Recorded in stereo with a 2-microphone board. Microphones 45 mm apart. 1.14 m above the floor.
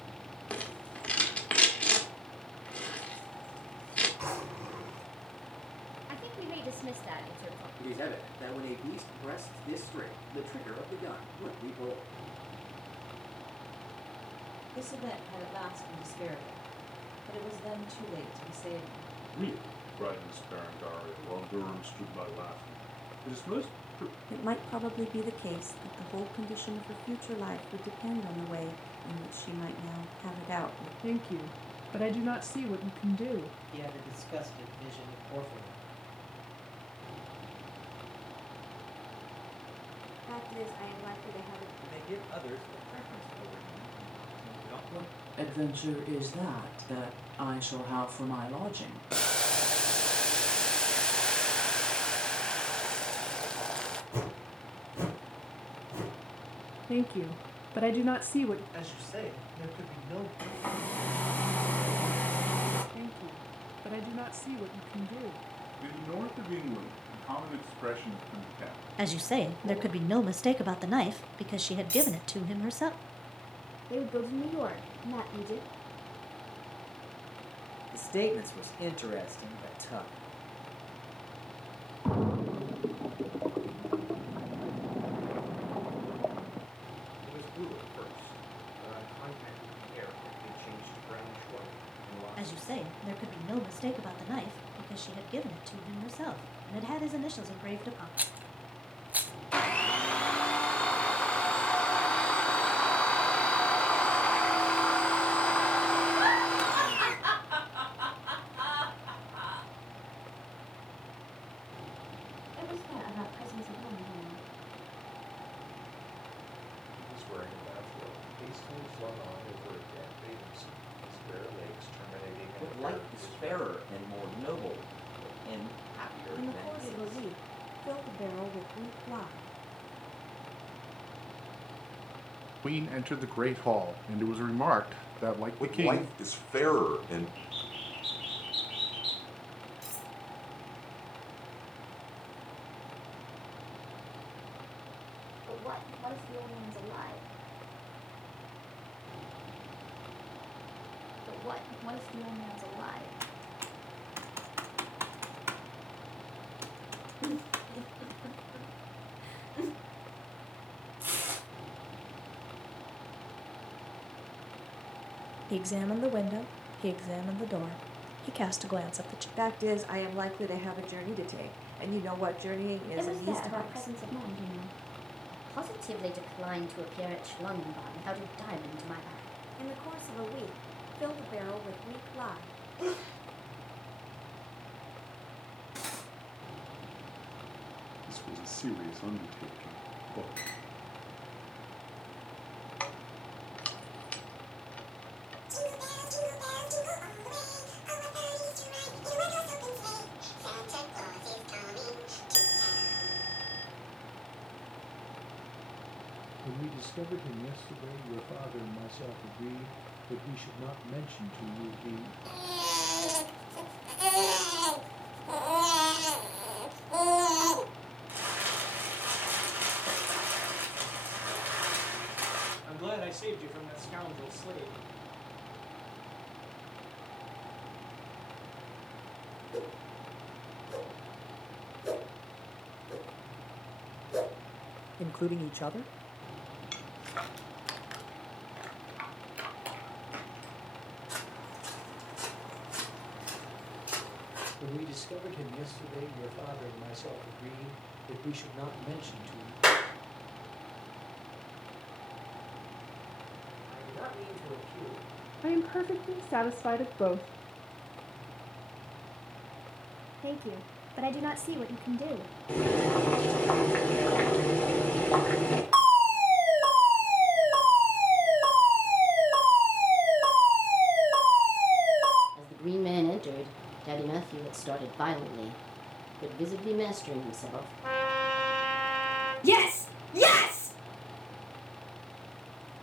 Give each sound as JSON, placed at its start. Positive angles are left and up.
{"t": 0.5, "sound": "a rattle", "side_deg": 30, "distance_m": 1.4}
{"t": 4.2, "sound": "a drawer", "side_deg": -80, "distance_m": 4.0}
{"t": 6.1, "sound": "a woman speaking", "side_deg": -45, "distance_m": 1.4}
{"t": 7.8, "sound": "a man speaking", "side_deg": 80, "distance_m": 1.6}
{"t": 14.8, "sound": "a woman speaking", "side_deg": 0, "distance_m": 3.0}
{"t": 19.3, "sound": "a man speaking", "side_deg": 20, "distance_m": 1.7}
{"t": 24.3, "sound": "a woman speaking", "side_deg": 65, "distance_m": 1.0}
{"t": 31.0, "sound": "a woman speaking", "side_deg": 15, "distance_m": 0.8}
{"t": 33.7, "sound": "a man speaking", "side_deg": 5, "distance_m": 2.0}
{"t": 40.3, "sound": "a woman speaking", "side_deg": 45, "distance_m": 1.9}
{"t": 41.8, "sound": "a man speaking", "side_deg": 20, "distance_m": 1.4}
{"t": 44.9, "sound": "a woman speaking", "side_deg": -50, "distance_m": 2.0}
{"t": 49.1, "sound": "boiling", "side_deg": 15, "distance_m": 0.6}
{"t": 54.1, "sound": "a whoosh", "side_deg": -75, "distance_m": 4.0}
{"t": 56.9, "sound": "a woman speaking", "side_deg": 45, "distance_m": 0.6}
{"t": 58.7, "sound": "a woman speaking", "side_deg": -10, "distance_m": 4.0}
{"t": 60.4, "sound": "a hair dryer", "side_deg": 35, "distance_m": 1.3}
{"t": 62.9, "sound": "a woman speaking", "side_deg": -65, "distance_m": 0.7}
{"t": 65.8, "sound": "a man speaking", "side_deg": -45, "distance_m": 2.5}
{"t": 69.0, "sound": "a woman speaking", "side_deg": -10, "distance_m": 0.7}
{"t": 71.9, "sound": "cutlery clinking", "side_deg": 35, "distance_m": 2.5}
{"t": 73.9, "sound": "a woman speaking", "side_deg": 65, "distance_m": 0.8}
{"t": 77.9, "sound": "a man speaking", "side_deg": 55, "distance_m": 1.3}
{"t": 82.0, "sound": "a splash", "side_deg": -5, "distance_m": 0.5}
{"t": 87.2, "sound": "a man speaking", "side_deg": 55, "distance_m": 1.5}
{"t": 92.4, "sound": "a woman speaking", "side_deg": 15, "distance_m": 1.4}
{"t": 98.2, "sound": "a rattle", "side_deg": -35, "distance_m": 0.6}
{"t": 99.5, "sound": "a blender", "side_deg": 25, "distance_m": 1.1}
{"t": 106.2, "sound": "a giggle", "side_deg": -75, "distance_m": 3.0}
{"t": 112.6, "sound": "a woman speaking", "side_deg": -15, "distance_m": 4.0}
{"t": 117.0, "sound": "a man speaking", "side_deg": -5, "distance_m": 4.0}
{"t": 122.6, "sound": "a man speaking", "side_deg": 5, "distance_m": 1.8}
{"t": 126.4, "sound": "a woman speaking", "side_deg": 65, "distance_m": 0.8}
{"t": 132.6, "sound": "a man speaking", "side_deg": -25, "distance_m": 0.8}
{"t": 135.6, "sound": "a man speaking", "side_deg": 70, "distance_m": 1.5}
{"t": 137.4, "sound": "a bird", "side_deg": -10, "distance_m": 1.9}
{"t": 139.8, "sound": "cutlery clinking", "side_deg": 0, "distance_m": 2.0}
{"t": 145.5, "sound": "a woman speaking", "side_deg": -70, "distance_m": 3.0}
{"t": 151.3, "sound": "a woman speaking", "side_deg": 0, "distance_m": 1.8}
{"t": 153.2, "sound": "typing on a keyboard", "side_deg": -70, "distance_m": 0.7}
{"t": 157.2, "sound": "a giggle", "side_deg": 25, "distance_m": 3.0}
{"t": 161.0, "sound": "tearing paper", "side_deg": -50, "distance_m": 2.5}
{"t": 165.5, "sound": "a woman speaking", "side_deg": 0, "distance_m": 0.8}
{"t": 169.4, "sound": "a woman speaking", "side_deg": -75, "distance_m": 1.0}
{"t": 173.0, "sound": "a woman speaking", "side_deg": -15, "distance_m": 2.5}
{"t": 175.3, "sound": "a woman speaking", "side_deg": -15, "distance_m": 1.8}
{"t": 179.6, "sound": "a woman speaking", "side_deg": 35, "distance_m": 1.3}
{"t": 182.8, "sound": "a sneeze", "side_deg": -25, "distance_m": 2.5}
{"t": 185.8, "sound": "cutlery clinking", "side_deg": 0, "distance_m": 0.7}
{"t": 188.1, "sound": "a man speaking", "side_deg": 20, "distance_m": 1.3}
{"t": 190.4, "sound": "a clink", "side_deg": 35, "distance_m": 1.1}
{"t": 192.8, "sound": "keys jangling", "side_deg": 30, "distance_m": 1.0}
{"t": 195.5, "sound": "singing", "side_deg": -10, "distance_m": 4.5}
{"t": 202.3, "sound": "a chime", "side_deg": 45, "distance_m": 0.6}
{"t": 206.4, "sound": "a man speaking", "side_deg": 25, "distance_m": 0.9}
{"t": 212.2, "sound": "a baby crying", "side_deg": -5, "distance_m": 1.1}
{"t": 218.1, "sound": "crumpling", "side_deg": -50, "distance_m": 2.5}
{"t": 222.7, "sound": "a man speaking", "side_deg": -15, "distance_m": 2.5}
{"t": 229.5, "sound": "a whoosh", "side_deg": -5, "distance_m": 3.0}
{"t": 235.0, "sound": "a man speaking", "side_deg": 60, "distance_m": 0.6}
{"t": 236.7, "sound": "footsteps", "side_deg": 20, "distance_m": 1.1}
{"t": 241.1, "sound": "footsteps", "side_deg": -5, "distance_m": 4.0}
{"t": 244.6, "sound": "a man speaking", "side_deg": -5, "distance_m": 2.0}
{"t": 249.6, "sound": "a clap", "side_deg": -15, "distance_m": 3.5}
{"t": 253.7, "sound": "a man speaking", "side_deg": -5, "distance_m": 4.5}
{"t": 255.4, "sound": "a woman speaking", "side_deg": 55, "distance_m": 0.6}
{"t": 260.2, "sound": "a woman speaking", "side_deg": -65, "distance_m": 0.9}
{"t": 262.5, "sound": "boiling", "side_deg": 30, "distance_m": 1.8}
{"t": 265.7, "sound": "a fire alarm", "side_deg": -75, "distance_m": 4.0}
{"t": 272.4, "sound": "a woman speaking", "side_deg": 0, "distance_m": 1.0}
{"t": 277.8, "sound": "a trumpet", "side_deg": 5, "distance_m": 3.0}
{"t": 279.4, "sound": "a shout", "side_deg": 85, "distance_m": 0.9}